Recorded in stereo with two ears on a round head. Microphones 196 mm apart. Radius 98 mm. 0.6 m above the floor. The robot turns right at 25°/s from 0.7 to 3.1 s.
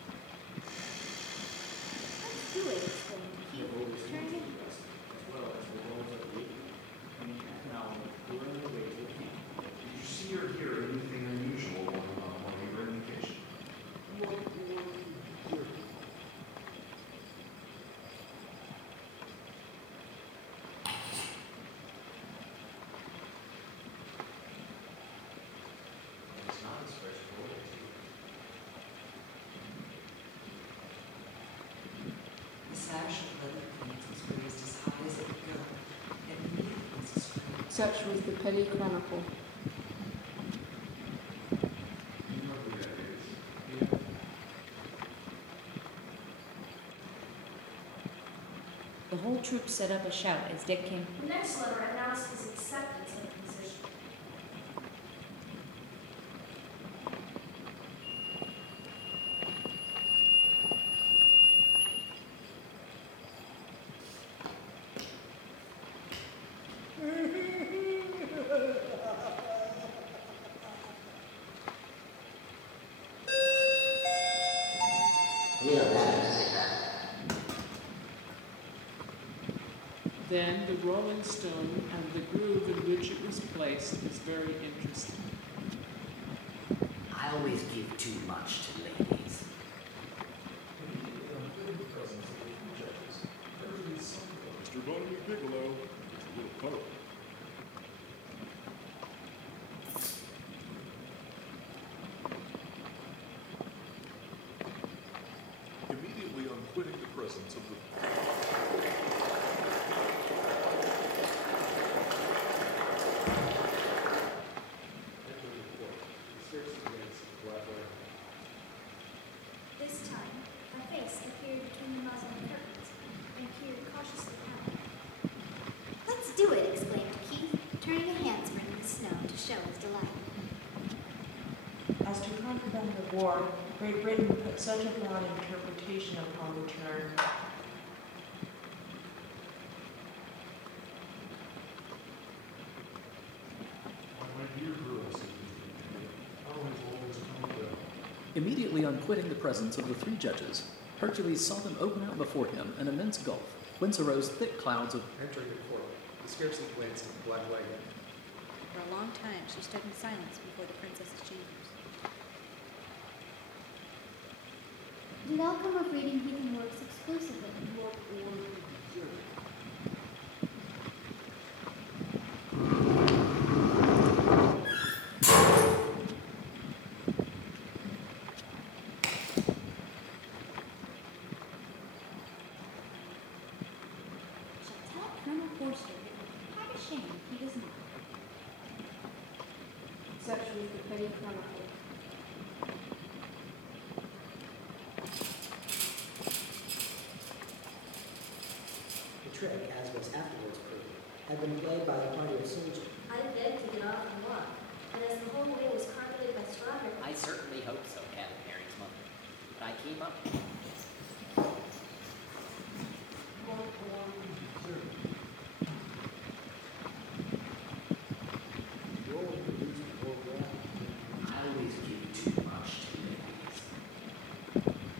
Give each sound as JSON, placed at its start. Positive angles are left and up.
{"t": 2.2, "sound": "a woman speaking", "side_deg": -10, "distance_m": 0.9}
{"t": 3.5, "sound": "a man speaking", "side_deg": -5, "distance_m": 5.0}
{"t": 9.8, "sound": "a man speaking", "side_deg": 0, "distance_m": 4.5}
{"t": 14.1, "sound": "a man speaking", "side_deg": -50, "distance_m": 1.3}
{"t": 20.9, "sound": "ticking", "side_deg": -20, "distance_m": 3.5}
{"t": 26.3, "sound": "a man speaking", "side_deg": -20, "distance_m": 6.0}
{"t": 32.7, "sound": "a woman speaking", "side_deg": 65, "distance_m": 5.5}
{"t": 37.7, "sound": "a woman speaking", "side_deg": -20, "distance_m": 0.8}
{"t": 42.2, "sound": "a man speaking", "side_deg": -40, "distance_m": 5.0}
{"t": 49.1, "sound": "a woman speaking", "side_deg": -25, "distance_m": 0.7}
{"t": 51.2, "sound": "a woman speaking", "side_deg": 0, "distance_m": 6.0}
{"t": 58.0, "sound": "an explosion", "side_deg": 40, "distance_m": 4.5}
{"t": 64.0, "sound": "footsteps", "side_deg": -65, "distance_m": 1.3}
{"t": 67.0, "sound": "laughter", "side_deg": -15, "distance_m": 1.0}
{"t": 73.3, "sound": "a doorbell", "side_deg": 15, "distance_m": 2.0}
{"t": 77.3, "sound": "a clunk", "side_deg": -15, "distance_m": 0.9}
{"t": 80.2, "sound": "a woman speaking", "side_deg": -35, "distance_m": 0.9}
{"t": 87.1, "sound": "a man speaking", "side_deg": 10, "distance_m": 1.9}
{"t": 90.8, "sound": "a man speaking", "side_deg": -50, "distance_m": 3.5}
{"t": 94.6, "sound": "a man speaking", "side_deg": 40, "distance_m": 0.8}
{"t": 99.8, "sound": "keys jangling", "side_deg": 15, "distance_m": 3.0}
{"t": 105.9, "sound": "a man speaking", "side_deg": 5, "distance_m": 1.1}
{"t": 107.9, "sound": "boiling", "side_deg": -60, "distance_m": 1.6}
{"t": 113.3, "sound": "a thud", "side_deg": 45, "distance_m": 3.0}
{"t": 115.2, "sound": "a man speaking", "side_deg": 15, "distance_m": 1.8}
{"t": 119.8, "sound": "a woman speaking", "side_deg": 50, "distance_m": 2.0}
{"t": 126.1, "sound": "a woman speaking", "side_deg": 70, "distance_m": 1.5}
{"t": 132.0, "sound": "a woman speaking", "side_deg": -5, "distance_m": 3.0}
{"t": 137.2, "sound": "a clap", "side_deg": 60, "distance_m": 2.5}
{"t": 144.1, "sound": "a man speaking", "side_deg": 20, "distance_m": 4.0}
{"t": 148.3, "sound": "a man speaking", "side_deg": 15, "distance_m": 0.6}
{"t": 155.2, "sound": "a man speaking", "side_deg": -65, "distance_m": 1.5}
{"t": 158.7, "sound": "a woman speaking", "side_deg": 40, "distance_m": 0.8}
{"t": 165.2, "sound": "a woman speaking", "side_deg": 20, "distance_m": 0.9}
{"t": 167.6, "sound": "a man speaking", "side_deg": -35, "distance_m": 1.3}
{"t": 172.5, "sound": "snoring", "side_deg": 75, "distance_m": 0.7}
{"t": 174.7, "sound": "a door slam", "side_deg": 40, "distance_m": 6.0}
{"t": 179.0, "sound": "a crack", "side_deg": -55, "distance_m": 1.5}
{"t": 184.6, "sound": "a woman speaking", "side_deg": -30, "distance_m": 0.7}
{"t": 190.2, "sound": "a woman speaking", "side_deg": -10, "distance_m": 1.5}
{"t": 195.1, "sound": "a rattle", "side_deg": -65, "distance_m": 0.9}
{"t": 199.2, "sound": "a man speaking", "side_deg": -45, "distance_m": 1.7}
{"t": 203.1, "sound": "a woman speaking", "side_deg": 70, "distance_m": 2.0}
{"t": 207.0, "sound": "a man speaking", "side_deg": 10, "distance_m": 1.3}
{"t": 210.2, "sound": "running footsteps", "side_deg": 40, "distance_m": 0.7}
{"t": 213.3, "sound": "a man speaking", "side_deg": 5, "distance_m": 2.5}
{"t": 215.7, "sound": "a snare drum", "side_deg": 35, "distance_m": 1.6}
{"t": 219.0, "sound": "a man speaking", "side_deg": -20, "distance_m": 1.8}
{"t": 221.2, "sound": "a man speaking", "side_deg": -45, "distance_m": 1.7}